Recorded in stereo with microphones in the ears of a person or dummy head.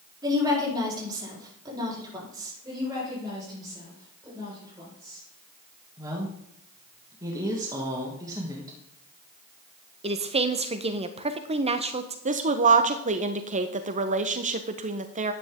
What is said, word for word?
Then he recognized himself, but not at once. Then he recognized himself, but not at once. Well, it is all, isn't it? It is famous for giving a perfectly natural... T- this would logically indicate that the relationship between the therapist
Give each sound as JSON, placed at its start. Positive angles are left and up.
{"t": 0.2, "sound": "a woman speaking", "side_deg": -25, "distance_m": 4.0}
{"t": 2.6, "sound": "a woman speaking", "side_deg": -20, "distance_m": 5.0}
{"t": 6.0, "sound": "a woman speaking", "side_deg": -20, "distance_m": 1.4}
{"t": 10.0, "sound": "a woman speaking", "side_deg": -25, "distance_m": 0.9}
{"t": 12.2, "sound": "a woman speaking", "side_deg": -35, "distance_m": 0.9}